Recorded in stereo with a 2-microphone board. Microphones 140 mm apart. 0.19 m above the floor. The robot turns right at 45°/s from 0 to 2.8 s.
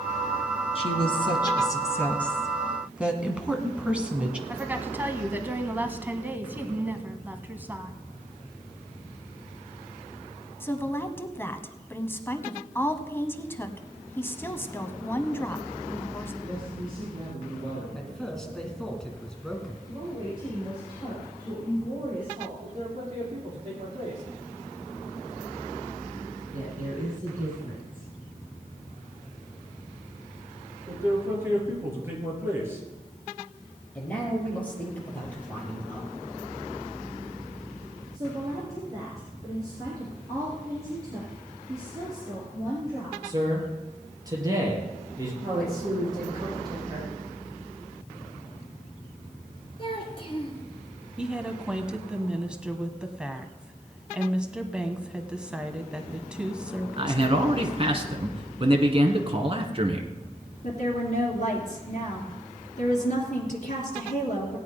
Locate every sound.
0.8 s a woman speaking: 100° left, 1.6 m; by 4.4 s 170° right, 1.6 m
4.5 s a woman speaking: 15° right (ahead or behind), 1.1 m
10.6 s a woman speaking: 15° left (ahead or behind), 1.0 m
16.4 s a man speaking: 35° right (ahead or behind), 5.5 m
17.9 s a man speaking: 5° left (ahead or behind), 2.5 m
19.9 s a woman speaking: 30° right (ahead or behind), 5.5 m
22.6 s a man speaking: 50° right (ahead or behind), 6.5 m
26.5 s a woman speaking: 65° right (ahead or behind), 5.5 m
30.9 s a man speaking: 15° right (ahead or behind), 4 m
34.0 s a man speaking: 10° left (ahead or behind), 5 m
38.1 s a woman speaking: 25° right (ahead or behind), 3.5 m
43.2 s a man speaking: 25° right (ahead or behind), 4.5 m
45.4 s a woman speaking: 30° right (ahead or behind), 8 m
49.8 s a child speaking: 35° left (ahead or behind), 2.5 m
51.2 s a woman speaking: 5° right (ahead or behind), 1.2 m
57.0 s a man speaking: 40° right (ahead or behind), 1.5 m
60.6 s a woman speaking: 50° left (ahead or behind), 3 m